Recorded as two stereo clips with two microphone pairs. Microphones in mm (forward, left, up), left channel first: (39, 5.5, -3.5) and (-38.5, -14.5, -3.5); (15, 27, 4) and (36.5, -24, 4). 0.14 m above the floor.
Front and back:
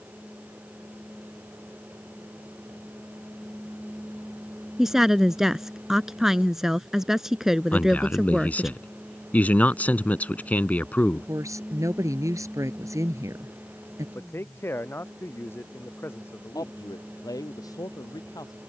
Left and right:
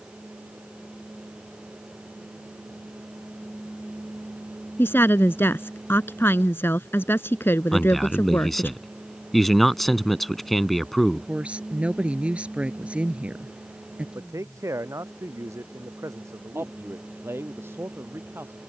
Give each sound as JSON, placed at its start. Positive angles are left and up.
{"t": 4.8, "sound": "a woman speaking", "azimuth_deg": 115}
{"t": 7.7, "sound": "a man speaking", "azimuth_deg": 30}
{"t": 11.3, "sound": "a woman speaking", "azimuth_deg": -130}
{"t": 14.2, "sound": "a man speaking", "azimuth_deg": -45}
{"t": 16.6, "sound": "a man speaking", "azimuth_deg": -25}